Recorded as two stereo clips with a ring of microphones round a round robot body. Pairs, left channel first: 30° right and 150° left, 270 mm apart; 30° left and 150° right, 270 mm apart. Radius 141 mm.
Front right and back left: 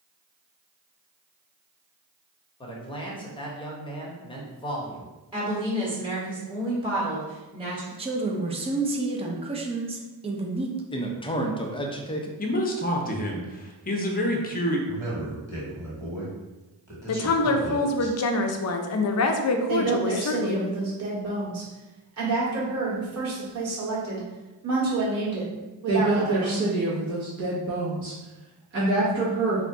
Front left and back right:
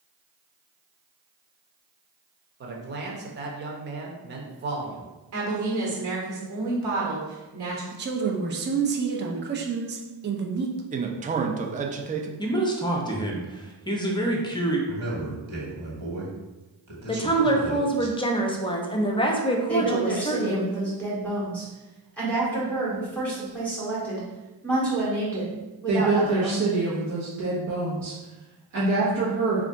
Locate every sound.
2.6 s a man speaking: 100° right, 0.9 m
5.3 s a woman speaking: 140° right, 1.5 m
7.9 s a woman speaking: 155° right, 0.7 m
10.9 s a man speaking: 95° right, 0.5 m
12.4 s a man speaking: 30° right, 0.6 m
14.9 s a man speaking: 130° right, 1.6 m
17.1 s a woman speaking: 40° right, 0.5 m
19.7 s a woman speaking: 115° left, 1.9 m
25.9 s a woman speaking: 175° right, 1.3 m